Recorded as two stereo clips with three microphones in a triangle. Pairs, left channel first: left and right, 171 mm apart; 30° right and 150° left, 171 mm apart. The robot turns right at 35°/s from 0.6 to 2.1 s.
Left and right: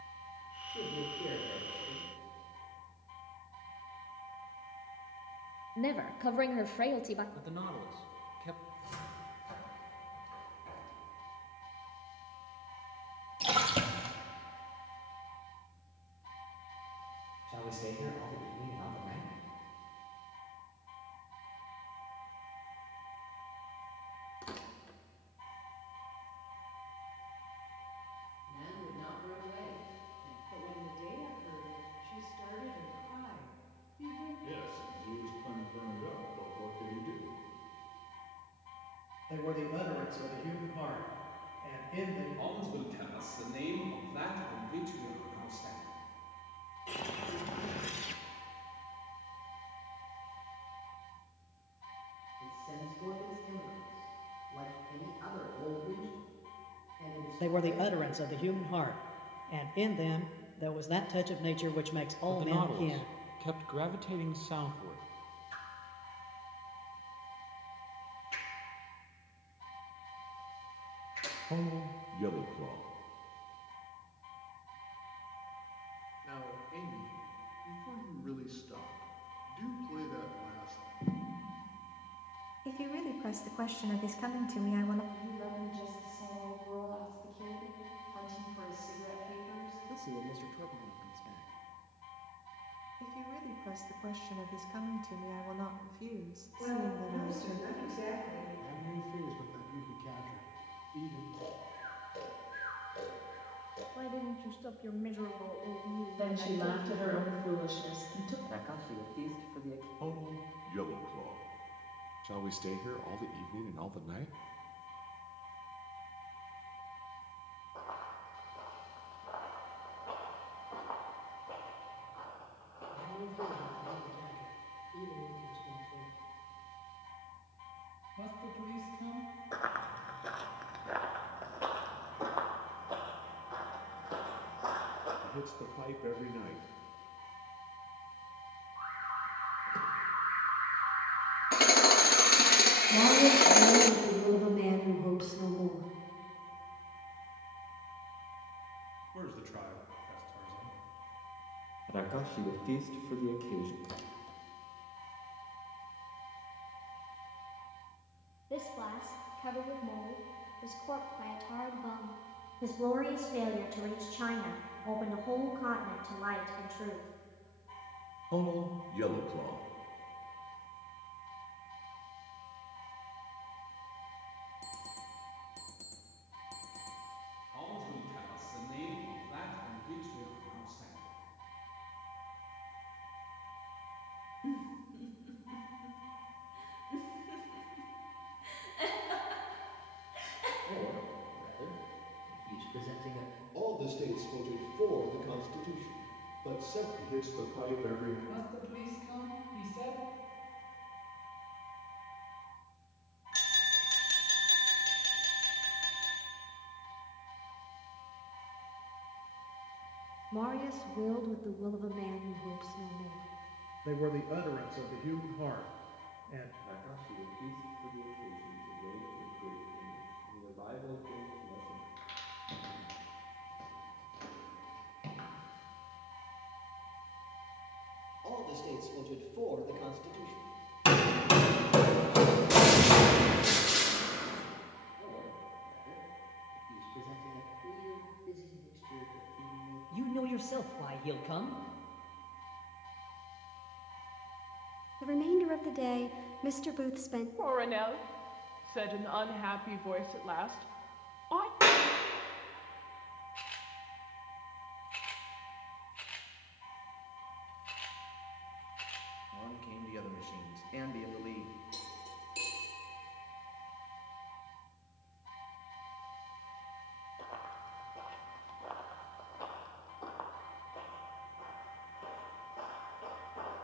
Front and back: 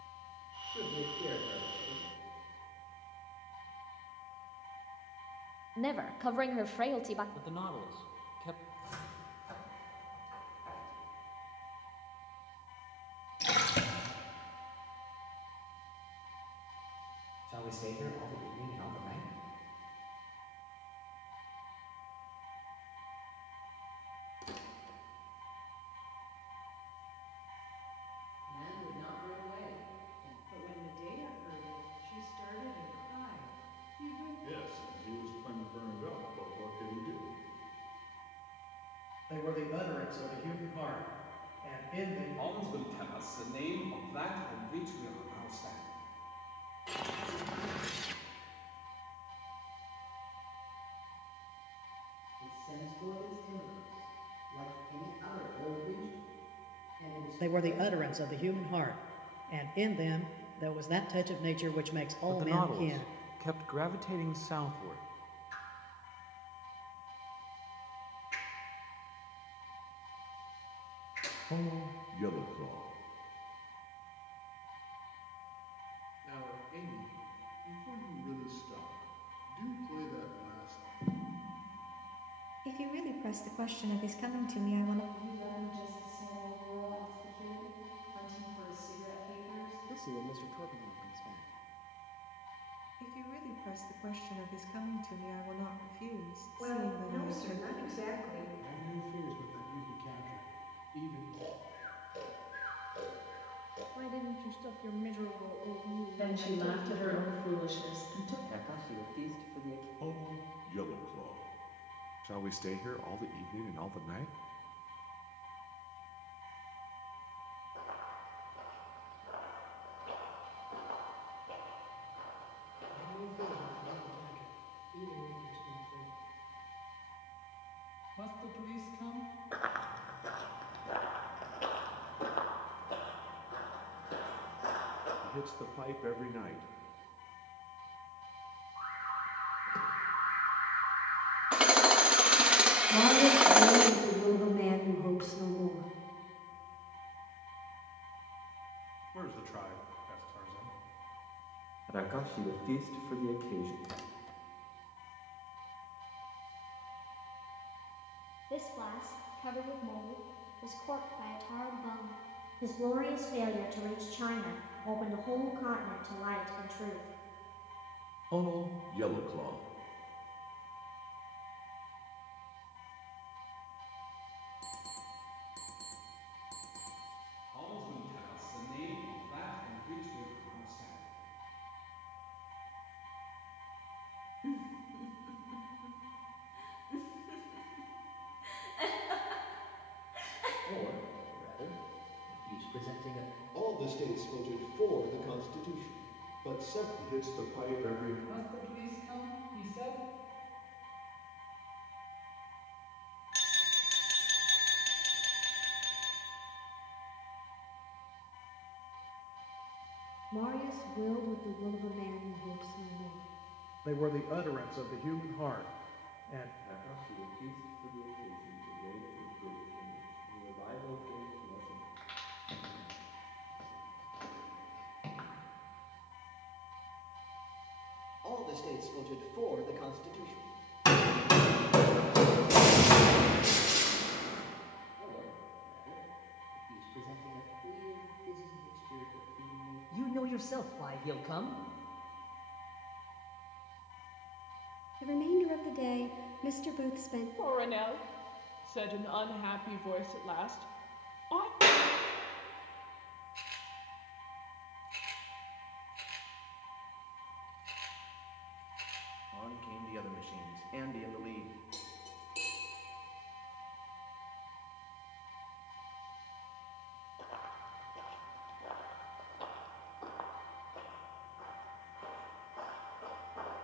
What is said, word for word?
Should we care her too? Never, covering her frailty by... But the Nautilus kept... Shall we stay here all the evening in Outer Bank? Nan would not run away. But when Medea heard it, she started and cried. Even... Yes, and he was plenty burned up, but what could he do? They were the utterance of the human heart, and in them... Hans will tell us the name of that on which we are now standing. It sends forth its tendrils, like any other old wind. They were the utterance of the human heart, and in them there was that touch of nature which makes all men kin. But the Nautilus kept gravitating southward. Homo Yellowclaw. Now, Amy, before you really stop, do play that last line. If you really press the question of his coming to me, I will not... You love me just the same, old girl? Asked the kid, hunting for his cigarette papers. We'll see when Mister Torpenhow comes back. If you really press the question of his coming to me, I will not refuse. Well, seeing that no, I sir, not exactly. I have no fears but that you can capture him, even... Why didn't you stop your miserable old mule? Then she laughed at her own foolishness and took... She refused for the... Homo Yellowclaw. Shall we stay here all the evening and all the night? Must the police come? He hits the pipe every night. Quiet dwell with the will of a man who hopes no more. Where's the tribe? Asked Tarzan. Rakashi refused for the occasion. This flask, covered with mold, was corked by a tarred bum. His glorious failure to reach China opened a whole continent to light and truth. Homo Yellowclaw. Hans will tell us the name of that on which we are now standing. Or, rather, he's presenting a... All the states voted for the Constitution, but some... He hits the pipe every... Must the police come? He said. Marius willed with the will of a man who hopes no more. They were the utterance of the human heart, and... Rakashi refused for the occasion to wait with great pains in the arrival of James Messenger. All the states voted for the Constitution. Or, rather, he's presenting a queer, fizzy mixture of human nature. You know yourself why he'll come. The remainder of the day, Mister Booth spent... Coronel, said an unhappy voice at last. I... On came the other machines. Andy in the lead.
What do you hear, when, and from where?
0.7 s a man speaking: 50° left, 3.5 m; by 2.1 s 100° left, 3.5 m
5.8 s a woman speaking: 60° left, 0.5 m
7.3 s a man speaking: 90° right, 0.9 m
8.7 s a cupboard door: 80° left, 1.8 m
13.4 s a splash: 30° right, 0.9 m
17.5 s a man speaking: 140° right, 6 m
24.4 s tearing paper: 10° left, 1.1 m
28.5 s a woman speaking: 145° right, 4 m
30.5 s a woman speaking: 135° left, 2.5 m
34.4 s a man speaking: 55° left, 4 m
39.3 s a man speaking: 55° left, 5.5 m
42.4 s a man speaking: 105° right, 6 m
46.9 s a whoosh: 60° left, 0.9 m
52.4 s a man speaking: 165° left, 4 m
57.4 s a man speaking: 130° left, 0.5 m
62.3 s a man speaking: 140° right, 0.6 m
65.5 s a whoosh: 35° right, 2.5 m
71.5 s a man speaking: 40° right, 0.7 m
76.2 s a man speaking: 175° left, 2 m
81.0 s a thud: 75° left, 0.7 m
82.7 s a woman speaking: 160° left, 1.0 m
85.1 s a woman speaking: 175° left, 2.5 m
89.9 s a man speaking: 95° right, 0.9 m
93.0 s a woman speaking: 25° right, 1.0 m
96.6 s a woman speaking: 60° left, 4.5 m
98.6 s a man speaking: 20° right, 2 m
101.3 s snoring: 115° left, 1.5 m
104.0 s a woman speaking: 165° left, 1.4 m
106.2 s a woman speaking: 25° right, 2.5 m
108.5 s a man speaking: 165° right, 1.9 m
110.0 s a man speaking: 10° right, 1.0 m
112.2 s a man speaking: 95° right, 0.6 m
117.8 s running footsteps: 150° left, 3 m; by 123.9 s 160° left, 6 m
122.9 s a man speaking: 30° right, 3 m
128.2 s a man speaking: 120° right, 5 m
129.5 s running footsteps: 95° left, 1.0 m; by 135.1 s 25° right, 3.5 m
135.2 s a man speaking: 125° right, 0.8 m
138.8 s an alarm: 60° right, 1.5 m
141.5 s hammering: 70° left, 0.5 m
142.9 s a woman speaking: 45° left, 2 m
149.1 s a man speaking: 110° right, 2 m
151.9 s a man speaking: 45° left, 1.1 m
153.8 s tearing paper: 65° left, 0.9 m
158.5 s a woman speaking: 25° left, 1.8 m
162.6 s a woman speaking: 160° right, 1.4 m
168.3 s a man speaking: 90° left, 1.3 m
174.6 s an alarm clock: 40° right, 1.4 m
177.5 s a man speaking: 30° left, 4 m
184.4 s a giggle: 45° left, 1.9 m
190.7 s a man speaking: 90° right, 2 m
193.5 s a man speaking: 70° right, 3.5 m
197.0 s a man speaking: 145° right, 3.5 m
198.3 s a man speaking: 75° left, 5 m
203.3 s tapping: 155° left, 3 m
210.3 s a woman speaking: 5° right, 1.2 m
213.8 s a man speaking: 110° right, 0.6 m
216.6 s a man speaking: 40° right, 3 m
222.0 s a crack: 110° right, 3 m
228.2 s a man speaking: 125° right, 2.5 m
230.8 s hammering: 35° left, 2.5 m
232.5 s a gunshot: 5° left, 4 m
235.0 s a man speaking: 120° left, 2.5 m
239.9 s a man speaking: 40° left, 1.0 m
245.0 s a woman speaking: straight ahead, 0.7 m
247.4 s a woman speaking: 15° right, 0.6 m
251.6 s a clap: 160° right, 2.5 m
253.3 s a camera shutter: 170° left, 1.1 m
259.3 s a man speaking: 70° left, 1.2 m
261.7 s cutlery clinking: 80° right, 3 m
267.2 s running footsteps: 55° right, 1.4 m; by 273.5 s 45° left, 4.5 m